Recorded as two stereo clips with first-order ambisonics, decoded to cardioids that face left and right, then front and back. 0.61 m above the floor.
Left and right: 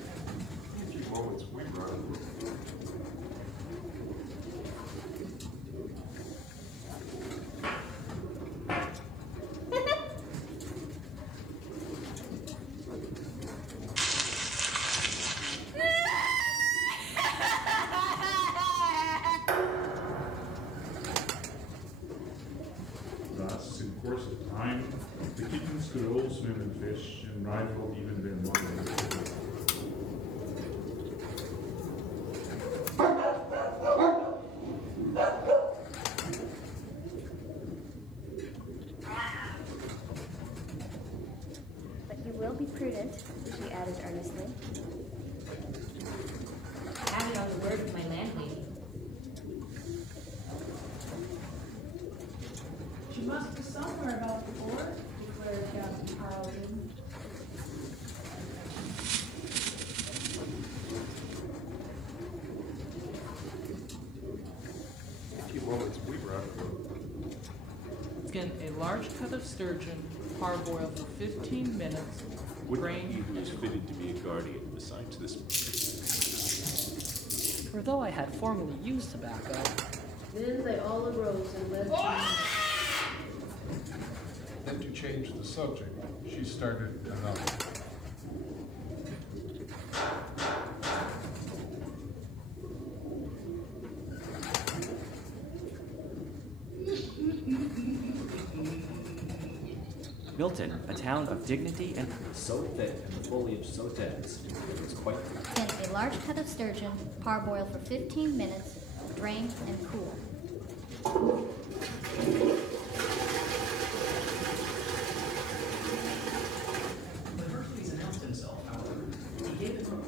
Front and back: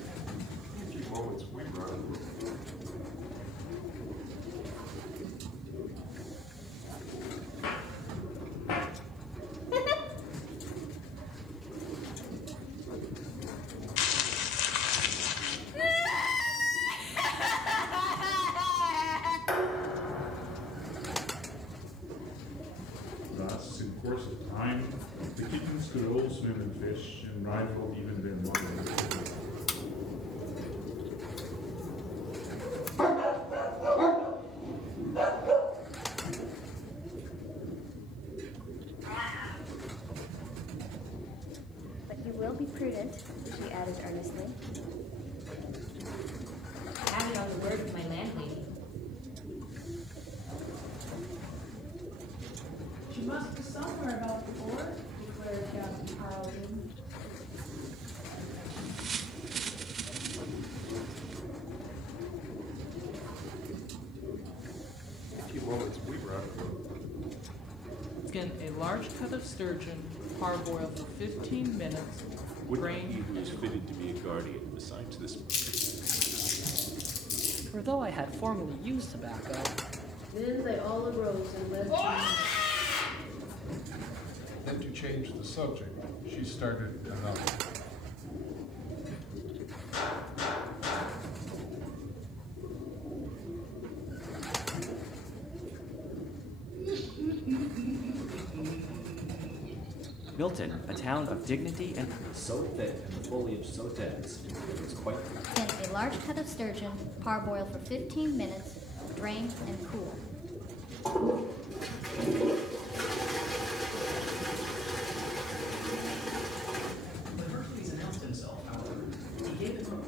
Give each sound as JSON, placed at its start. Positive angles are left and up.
{"t": 0.7, "sound": "a man speaking", "azimuth_deg": -65, "distance_m": 4.5}
{"t": 7.6, "sound": "footsteps", "azimuth_deg": -5, "distance_m": 4.0}
{"t": 9.7, "sound": "a giggle", "azimuth_deg": 30, "distance_m": 1.9}
{"t": 14.0, "sound": "crumpling", "azimuth_deg": -10, "distance_m": 1.0}
{"t": 15.7, "sound": "crying", "azimuth_deg": -60, "distance_m": 1.0}
{"t": 19.5, "sound": "dishes clattering", "azimuth_deg": -65, "distance_m": 2.0}
{"t": 23.3, "sound": "a man speaking", "azimuth_deg": 25, "distance_m": 6.5}
{"t": 28.4, "sound": "a pop", "azimuth_deg": 70, "distance_m": 0.7}
{"t": 33.0, "sound": "a dog barking", "azimuth_deg": -75, "distance_m": 2.0}
{"t": 39.0, "sound": "a cat meowing", "azimuth_deg": -30, "distance_m": 7.5}
{"t": 42.1, "sound": "a woman speaking", "azimuth_deg": 5, "distance_m": 1.0}
{"t": 47.0, "sound": "a woman speaking", "azimuth_deg": -30, "distance_m": 4.0}
{"t": 53.1, "sound": "a woman speaking", "azimuth_deg": -50, "distance_m": 4.0}
{"t": 58.7, "sound": "a bird", "azimuth_deg": -115, "distance_m": 0.5}
{"t": 65.3, "sound": "a man speaking", "azimuth_deg": 60, "distance_m": 1.2}
{"t": 68.3, "sound": "a woman speaking", "azimuth_deg": -5, "distance_m": 1.0}
{"t": 72.7, "sound": "a man speaking", "azimuth_deg": -150, "distance_m": 0.9}
{"t": 75.5, "sound": "crumpling", "azimuth_deg": 0, "distance_m": 1.9}
{"t": 77.7, "sound": "a man speaking", "azimuth_deg": -130, "distance_m": 0.5}
{"t": 80.3, "sound": "a woman speaking", "azimuth_deg": 15, "distance_m": 1.7}
{"t": 81.9, "sound": "a scream", "azimuth_deg": 10, "distance_m": 3.0}
{"t": 84.6, "sound": "a man speaking", "azimuth_deg": 35, "distance_m": 3.0}
{"t": 89.9, "sound": "a gunshot", "azimuth_deg": 20, "distance_m": 6.5}
{"t": 96.7, "sound": "laughter", "azimuth_deg": -130, "distance_m": 2.0}
{"t": 100.4, "sound": "a man speaking", "azimuth_deg": -60, "distance_m": 0.7}
{"t": 102.2, "sound": "a man speaking", "azimuth_deg": 90, "distance_m": 1.0}
{"t": 105.5, "sound": "a woman speaking", "azimuth_deg": -70, "distance_m": 0.8}
{"t": 111.0, "sound": "a toilet flushing", "azimuth_deg": -85, "distance_m": 1.0}
{"t": 117.4, "sound": "a man speaking", "azimuth_deg": 5, "distance_m": 3.5}